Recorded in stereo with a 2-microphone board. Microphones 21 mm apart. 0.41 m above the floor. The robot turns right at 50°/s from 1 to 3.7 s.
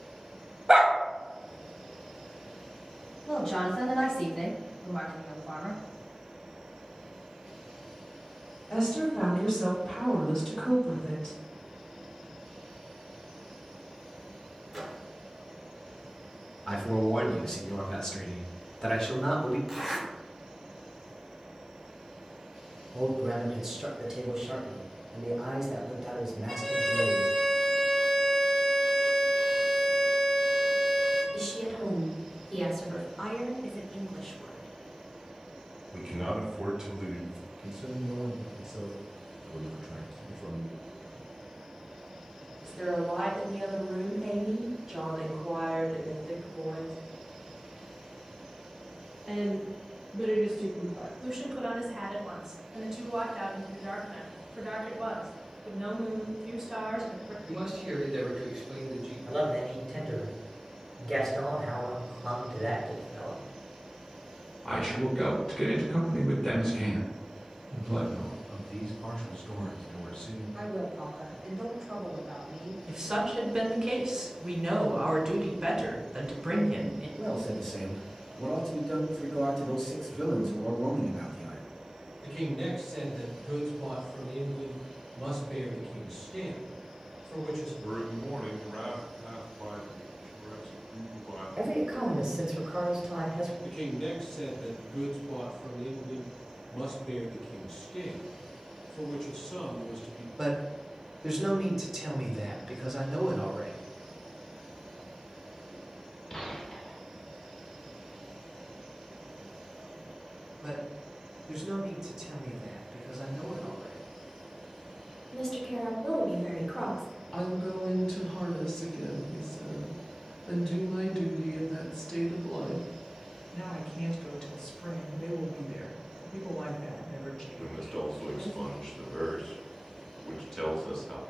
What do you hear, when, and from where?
0.7 s a dog barking: 30° right (ahead or behind), 0.7 m
3.3 s a woman speaking: 20° left (ahead or behind), 2.0 m; by 5.8 s 40° left (ahead or behind), 2.0 m
8.7 s a woman speaking: 30° left (ahead or behind), 1.6 m
14.7 s a microwave: centre (ahead or behind), 0.7 m
16.7 s a man speaking: 25° left (ahead or behind), 0.8 m
19.7 s a zipper: 5° right (ahead or behind), 1.4 m
22.9 s a man speaking: 20° right (ahead or behind), 1.0 m
26.5 s a violin: 20° left (ahead or behind), 1.9 m
31.3 s a woman speaking: 20° left (ahead or behind), 1.7 m
33.2 s a woman speaking: 15° left (ahead or behind), 0.9 m
35.9 s a man speaking: 25° right (ahead or behind), 0.9 m
37.3 s a man speaking: 25° right (ahead or behind), 1.1 m
42.6 s a woman speaking: 5° left (ahead or behind), 1.8 m
49.3 s a woman speaking: 10° left (ahead or behind), 1.0 m
51.2 s a woman speaking: 15° right (ahead or behind), 1.4 m
57.4 s a man speaking: 20° right (ahead or behind), 1.8 m
59.3 s a man speaking: 5° left (ahead or behind), 1.2 m
64.7 s a man speaking: 5° left (ahead or behind), 1.2 m
68.5 s a man speaking: 45° left (ahead or behind), 1.2 m
70.5 s a woman speaking: 10° right (ahead or behind), 1.0 m
72.9 s a woman speaking: 25° right (ahead or behind), 1.0 m
77.2 s a man speaking: 25° left (ahead or behind), 1.4 m
82.2 s a man speaking: centre (ahead or behind), 1.4 m
87.8 s a man speaking: 30° left (ahead or behind), 1.0 m
91.6 s a woman speaking: 20° right (ahead or behind), 0.8 m
93.6 s a man speaking: 25° left (ahead or behind), 1.2 m
100.4 s a man speaking: 5° right (ahead or behind), 0.8 m
106.3 s a gunshot: 20° left (ahead or behind), 0.6 m
110.6 s a man speaking: 10° right (ahead or behind), 1.4 m
115.3 s a woman speaking: 10° left (ahead or behind), 1.0 m
117.3 s a woman speaking: 30° left (ahead or behind), 1.1 m
123.5 s a woman speaking: 30° left (ahead or behind), 0.9 m
127.6 s a man speaking: 30° left (ahead or behind), 1.0 m